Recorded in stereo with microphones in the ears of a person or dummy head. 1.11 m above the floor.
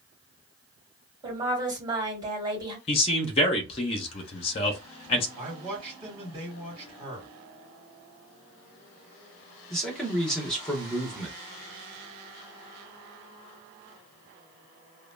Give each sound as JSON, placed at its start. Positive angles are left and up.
{"t": 1.2, "sound": "a woman speaking", "side_deg": -25, "distance_m": 1.9}
{"t": 2.9, "sound": "a man speaking", "side_deg": 35, "distance_m": 0.6}
{"t": 5.4, "sound": "a man speaking", "side_deg": -30, "distance_m": 1.8}
{"t": 9.7, "sound": "a man speaking", "side_deg": 5, "distance_m": 1.1}